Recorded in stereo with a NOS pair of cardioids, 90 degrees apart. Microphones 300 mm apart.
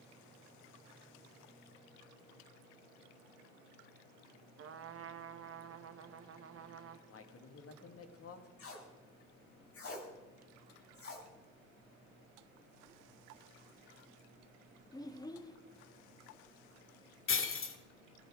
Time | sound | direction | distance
4.6 | a trumpet | 50° right | 1.2 m
7.1 | a man speaking | 50° left | 2 m
8.6 | tape being pulled | 50° left | 3.5 m
14.9 | a child speaking | 15° left | 1.7 m
17.3 | breaking glass | 45° left | 1.6 m